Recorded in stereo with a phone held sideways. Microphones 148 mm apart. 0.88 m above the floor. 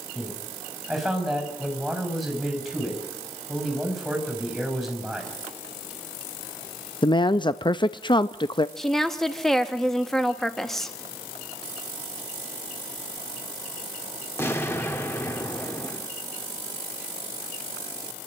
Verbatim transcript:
I found that when water was admitted to it, only one-fourth of the air was imbibed. The man's a perfect trump, declared. She now stood fair for his infernal purpose.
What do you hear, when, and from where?
0.1 s a man speaking: centre (ahead or behind), 6.5 m
7.0 s a man speaking: 30° left (ahead or behind), 0.5 m
8.8 s a woman speaking: centre (ahead or behind), 1.4 m
14.4 s an explosion: 15° left (ahead or behind), 1.7 m